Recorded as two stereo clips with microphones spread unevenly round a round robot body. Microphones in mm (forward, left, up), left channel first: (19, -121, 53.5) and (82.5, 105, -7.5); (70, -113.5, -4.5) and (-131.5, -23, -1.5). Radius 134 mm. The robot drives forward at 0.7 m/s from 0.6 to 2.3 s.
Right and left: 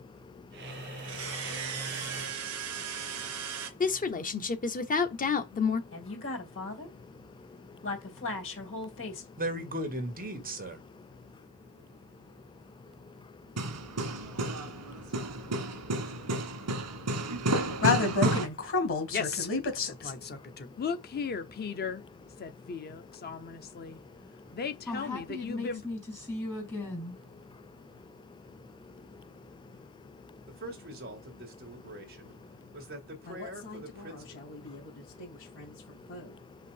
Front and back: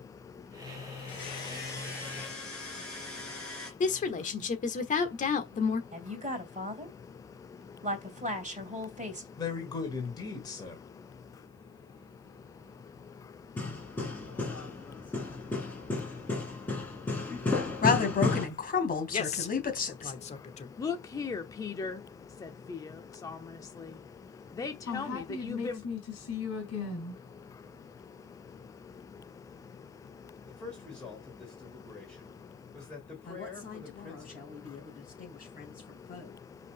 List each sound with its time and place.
1.0 s a blender: 45° left, 3 m; by 3.7 s 65° left, 2.5 m
3.8 s a woman speaking: 50° right, 1.2 m
5.9 s a woman speaking: 150° right, 3 m
9.4 s a man speaking: 45° left, 1.9 m
13.6 s hammering: 60° left, 1.6 m
17.8 s a woman speaking: 75° right, 3 m
19.1 s a man speaking: 65° right, 1.3 m
20.8 s a woman speaking: 80° right, 0.8 m
24.9 s a woman speaking: 25° right, 4.5 m
30.5 s a man speaking: 60° left, 1.9 m
33.2 s a woman speaking: 75° right, 3 m